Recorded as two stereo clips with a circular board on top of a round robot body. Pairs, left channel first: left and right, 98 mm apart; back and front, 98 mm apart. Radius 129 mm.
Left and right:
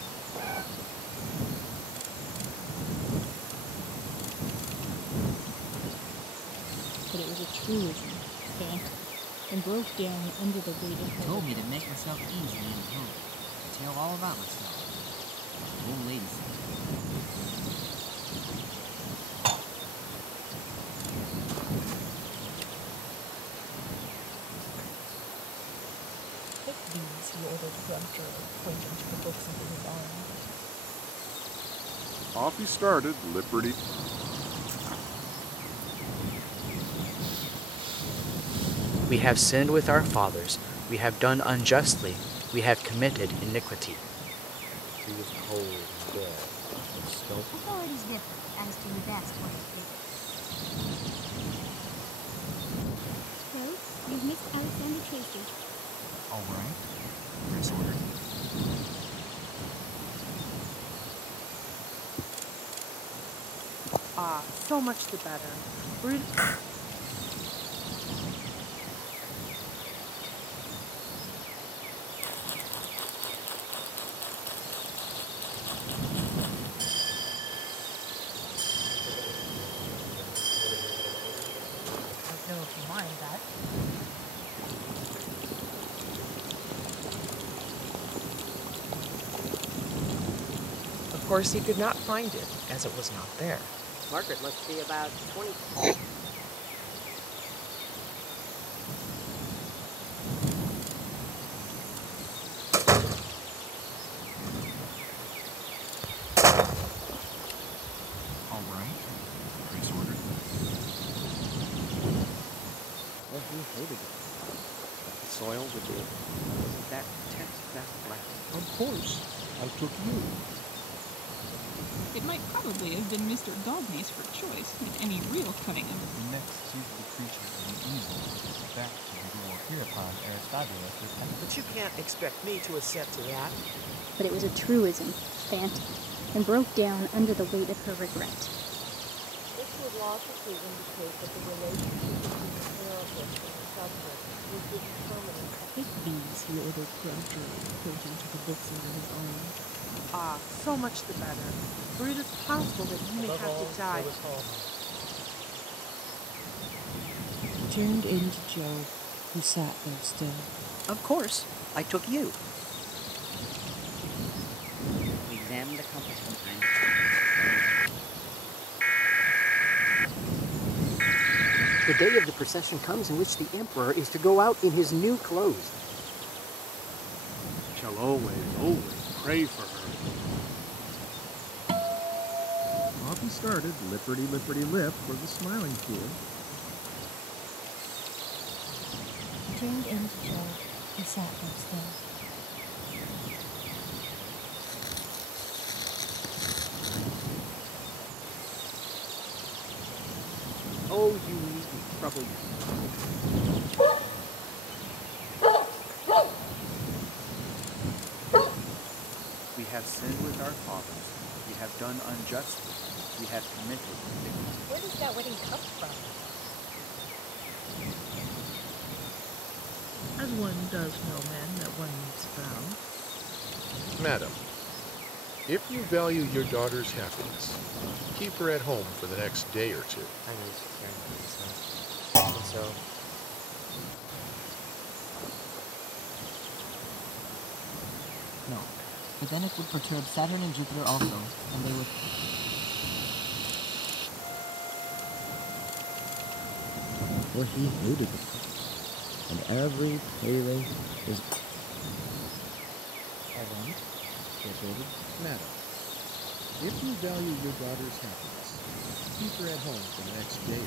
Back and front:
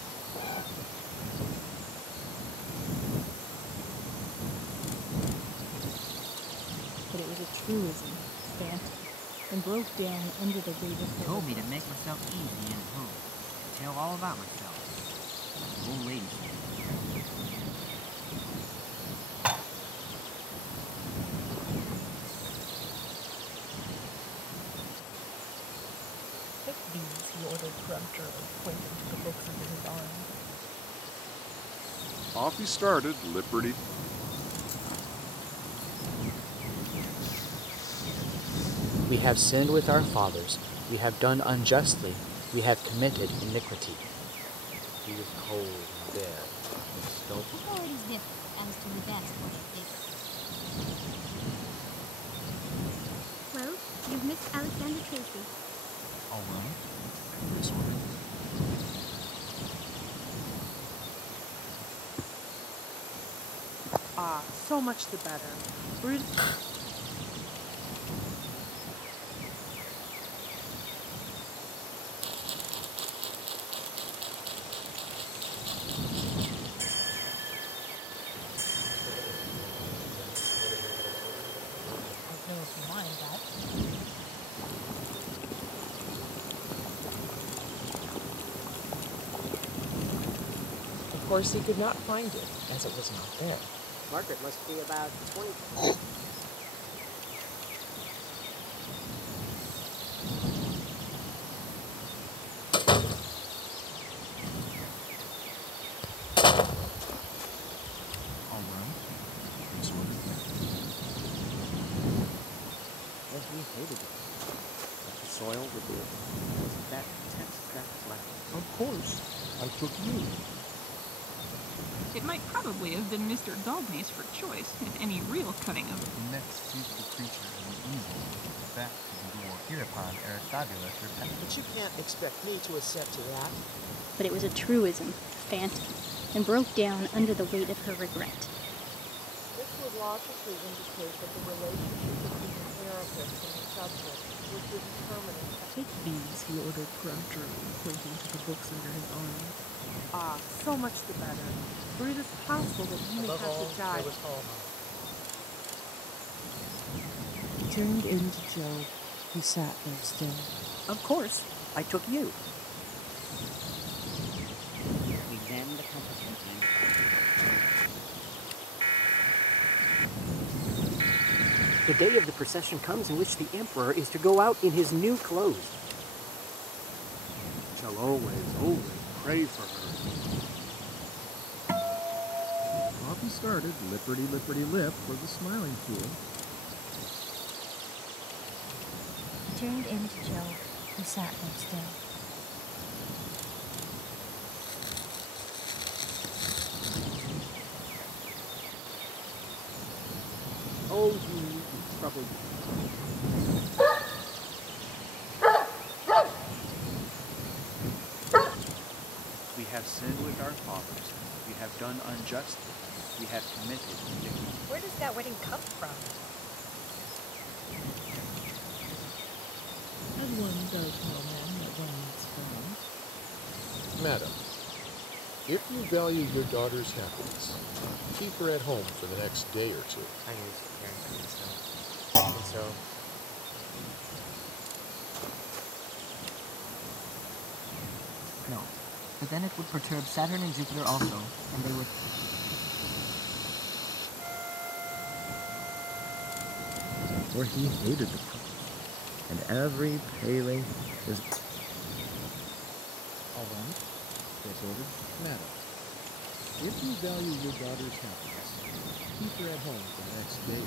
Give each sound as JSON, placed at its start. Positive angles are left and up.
{"t": 0.3, "sound": "a cat meowing", "azimuth_deg": -145}
{"t": 7.1, "sound": "a woman speaking", "azimuth_deg": 60}
{"t": 11.2, "sound": "a man speaking", "azimuth_deg": -75}
{"t": 19.4, "sound": "dishes clattering", "azimuth_deg": -75}
{"t": 26.6, "sound": "a woman speaking", "azimuth_deg": -70}
{"t": 32.4, "sound": "a man speaking", "azimuth_deg": -80}
{"t": 33.8, "sound": "footsteps", "azimuth_deg": 155}
{"t": 39.1, "sound": "a man speaking", "azimuth_deg": 0}
{"t": 45.1, "sound": "a man speaking", "azimuth_deg": -75}
{"t": 47.5, "sound": "a woman speaking", "azimuth_deg": 150}
{"t": 53.5, "sound": "a woman speaking", "azimuth_deg": 85}
{"t": 56.3, "sound": "a man speaking", "azimuth_deg": -145}
{"t": 62.2, "sound": "a thud", "azimuth_deg": 80}
{"t": 64.2, "sound": "a woman speaking", "azimuth_deg": -65}
{"t": 66.3, "sound": "a hiss", "azimuth_deg": 155}
{"t": 72.2, "sound": "a rattle", "azimuth_deg": 20}
{"t": 76.8, "sound": "a bell", "azimuth_deg": -60}
{"t": 82.2, "sound": "a woman speaking", "azimuth_deg": -150}
{"t": 84.6, "sound": "boiling", "azimuth_deg": -110}
{"t": 91.1, "sound": "a woman speaking", "azimuth_deg": -175}
{"t": 94.1, "sound": "a man speaking", "azimuth_deg": -20}
{"t": 95.8, "sound": "writing", "azimuth_deg": -165}
{"t": 102.7, "sound": "a door slam", "azimuth_deg": -145}
{"t": 108.5, "sound": "a man speaking", "azimuth_deg": -160}
{"t": 113.3, "sound": "a man speaking", "azimuth_deg": 150}
{"t": 115.2, "sound": "a man speaking", "azimuth_deg": 165}
{"t": 118.5, "sound": "a man speaking", "azimuth_deg": -115}
{"t": 122.1, "sound": "a woman speaking", "azimuth_deg": 80}
{"t": 126.2, "sound": "a man speaking", "azimuth_deg": -60}
{"t": 129.7, "sound": "a man speaking", "azimuth_deg": -75}
{"t": 131.4, "sound": "a man speaking", "azimuth_deg": -145}
{"t": 134.2, "sound": "a woman speaking", "azimuth_deg": -100}
{"t": 139.6, "sound": "a woman speaking", "azimuth_deg": -80}
{"t": 145.8, "sound": "a woman speaking", "azimuth_deg": -95}
{"t": 150.1, "sound": "a woman speaking", "azimuth_deg": 160}
{"t": 153.2, "sound": "a man speaking", "azimuth_deg": -90}
{"t": 157.6, "sound": "a woman speaking", "azimuth_deg": -125}
{"t": 160.9, "sound": "a man speaking", "azimuth_deg": 175}
{"t": 165.3, "sound": "a man speaking", "azimuth_deg": 170}
{"t": 166.6, "sound": "an alarm", "azimuth_deg": 15}
{"t": 171.9, "sound": "a man speaking", "azimuth_deg": 50}
{"t": 177.8, "sound": "a man speaking", "azimuth_deg": -30}
{"t": 181.7, "sound": "a guitar", "azimuth_deg": -65}
{"t": 183.0, "sound": "a man speaking", "azimuth_deg": 140}
{"t": 189.4, "sound": "a woman speaking", "azimuth_deg": 90}
{"t": 194.6, "sound": "a crack", "azimuth_deg": 140}
{"t": 200.9, "sound": "a woman speaking", "azimuth_deg": 20}
{"t": 203.8, "sound": "a dog barking", "azimuth_deg": 100}
{"t": 209.6, "sound": "a man speaking", "azimuth_deg": -65}
{"t": 214.7, "sound": "a woman speaking", "azimuth_deg": -85}
{"t": 220.2, "sound": "a woman speaking", "azimuth_deg": -175}
{"t": 224.0, "sound": "a man speaking", "azimuth_deg": 170}
{"t": 230.3, "sound": "a man speaking", "azimuth_deg": -50}
{"t": 232.2, "sound": "a clunk", "azimuth_deg": 140}
{"t": 238.5, "sound": "a man speaking", "azimuth_deg": 60}
{"t": 240.9, "sound": "sawing", "azimuth_deg": -125}
{"t": 244.2, "sound": "a flute", "azimuth_deg": 70}
{"t": 247.3, "sound": "a man speaking", "azimuth_deg": 65}
{"t": 251.3, "sound": "breaking glass", "azimuth_deg": 130}
{"t": 253.3, "sound": "a man speaking", "azimuth_deg": -100}
{"t": 255.2, "sound": "a man speaking", "azimuth_deg": -135}